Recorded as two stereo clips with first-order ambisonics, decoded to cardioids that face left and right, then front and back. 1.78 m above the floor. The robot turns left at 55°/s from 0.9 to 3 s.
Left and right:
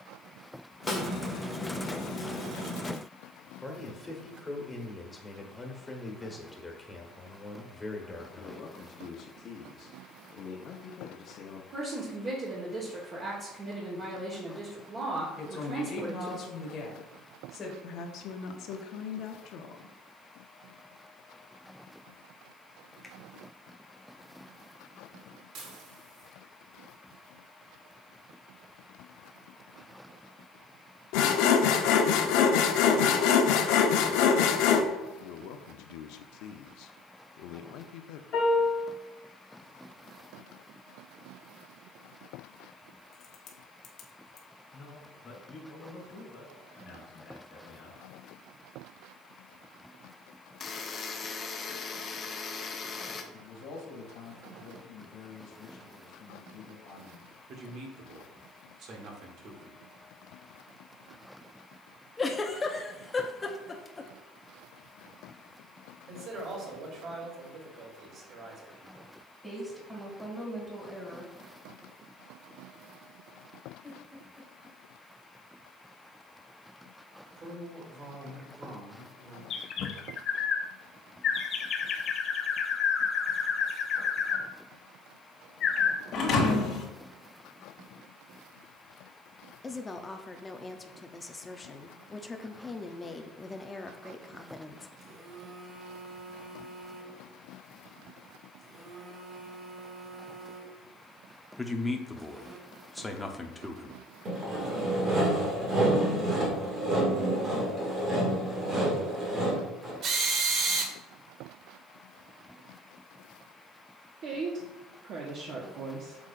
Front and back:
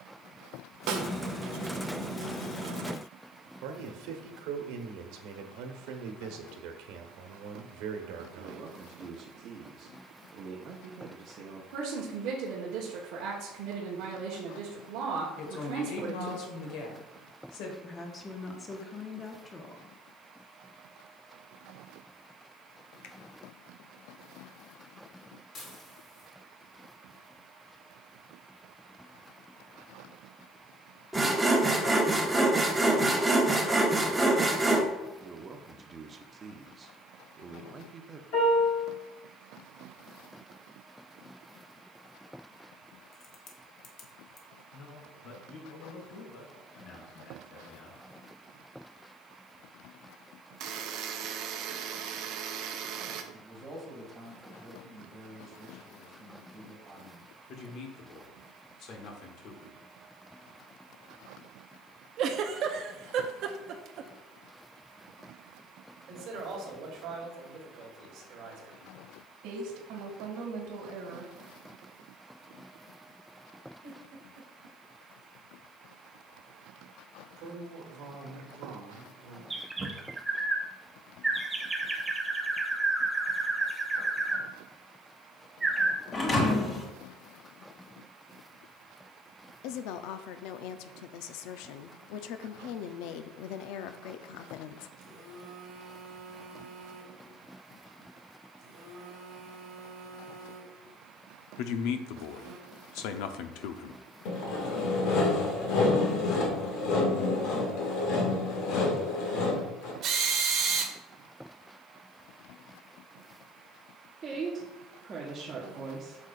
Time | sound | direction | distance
0.9 | a snare drum | 160° left | 1.2 m
3.6 | a man speaking | 170° left | 1.2 m
8.4 | a man speaking | 140° left | 0.8 m
11.7 | a woman speaking | 150° right | 1.3 m
15.4 | a woman speaking | 20° left | 1.7 m
17.8 | a woman speaking | 70° left | 1.0 m
23.0 | a finger snap | straight ahead | 1.0 m
25.6 | dishes clattering | 60° right | 2.5 m
31.1 | sawing | 95° left | 0.9 m
35.2 | a man speaking | 115° left | 0.7 m
38.3 | a piano | 30° left | 3.5 m
43.1 | a crack | 45° left | 1.3 m
44.7 | a man speaking | 5° left | 3.5 m
50.6 | a buzzer | 155° left | 0.7 m
53.3 | a man speaking | 115° left | 1.5 m
57.5 | a man speaking | 45° right | 1.8 m
62.2 | a giggle | 160° left | 0.7 m
66.1 | a man speaking | 140° right | 2.5 m
69.4 | a woman speaking | 170° right | 1.9 m
73.8 | a giggle | 175° right | 1.8 m
77.4 | a man speaking | 155° right | 1.9 m
79.5 | a bird | 110° left | 0.7 m
86.1 | a thud | 60° left | 1.4 m
89.6 | a woman speaking | 10° left | 0.5 m
95.0 | a phone buzzing | 145° right | 3 m
101.6 | a man speaking | 5° left | 0.7 m
104.2 | sawing | 25° right | 1.9 m
110.0 | a drill | 130° right | 1.6 m
114.2 | a woman speaking | 125° right | 1.0 m